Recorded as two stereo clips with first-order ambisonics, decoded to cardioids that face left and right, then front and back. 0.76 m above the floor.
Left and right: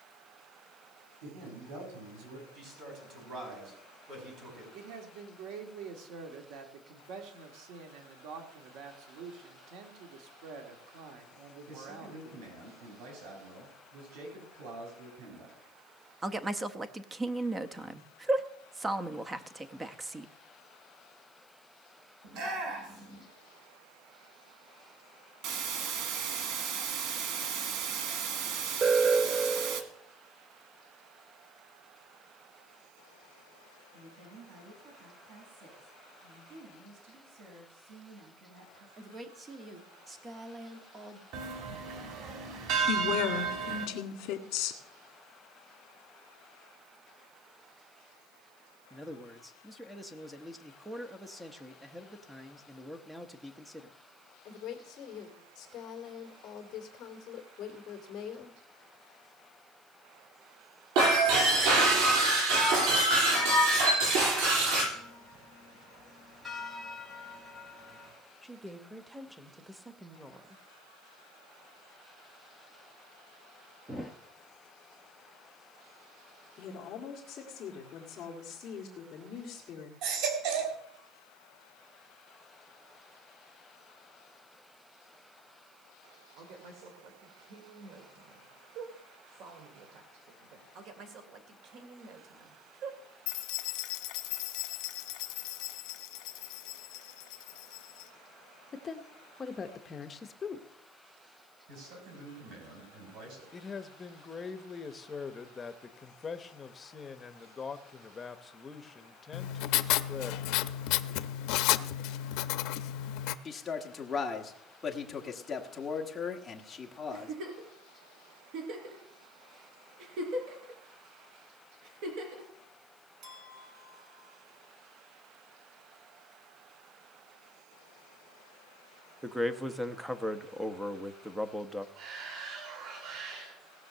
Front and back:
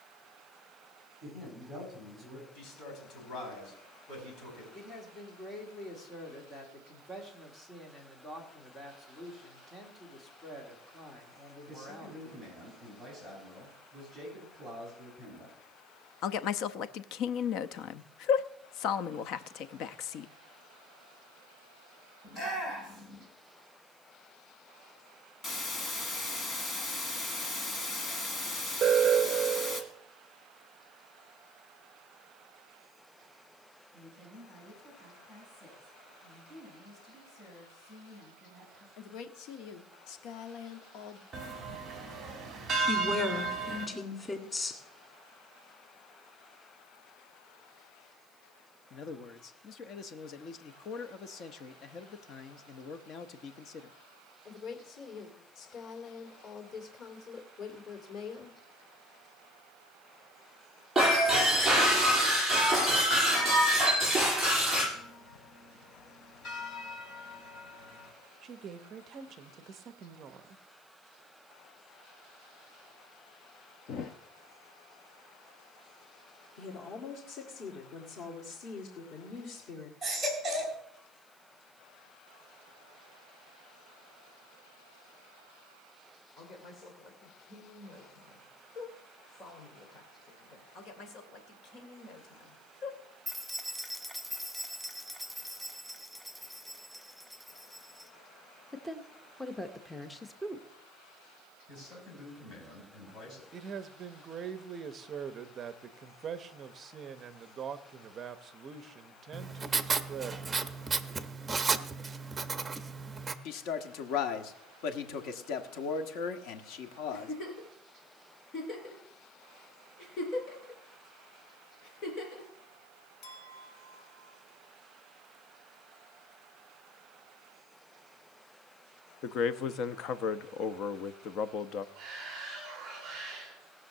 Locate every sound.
1.2 s a man speaking: 95° right, 6.5 m
2.5 s a man speaking: 45° right, 5.5 m
4.7 s a man speaking: 75° right, 2.0 m
11.7 s a man speaking: 95° right, 4 m
16.2 s a woman speaking: 15° right, 0.6 m
22.2 s a shout: 70° right, 2.5 m
25.4 s a hiss: 70° right, 1.4 m
28.8 s an alarm: 130° right, 1.0 m
33.9 s a woman speaking: 75° right, 5 m
39.0 s a woman speaking: 20° right, 1.2 m
41.3 s a bell: 115° right, 2.5 m
42.9 s a woman speaking: 75° left, 1.7 m
48.9 s a man speaking: 5° right, 0.7 m
54.5 s a woman speaking: 40° left, 2.5 m
61.0 s breaking glass: 90° right, 8.5 m
64.9 s a bell: 15° right, 3 m
68.4 s a woman speaking: 175° right, 0.7 m
73.9 s a thud: 10° right, 1.0 m
76.6 s a woman speaking: 30° left, 2.0 m
80.0 s a baby crying: 100° right, 2.5 m
86.4 s a woman speaking: 60° right, 2.5 m
90.8 s a woman speaking: 50° right, 2.5 m
93.3 s keys jangling: 90° left, 1.0 m
98.7 s a woman speaking: 80° left, 0.7 m
101.7 s a man speaking: 60° right, 6 m
103.5 s a man speaking: 145° left, 0.6 m
109.3 s writing: 105° left, 0.5 m
113.5 s a man speaking: 20° left, 1.3 m
117.1 s a giggle: 55° right, 3 m
123.2 s a clink: 40° right, 3 m
129.2 s a man speaking: 5° right, 0.6 m
131.9 s a shout: 125° right, 2.5 m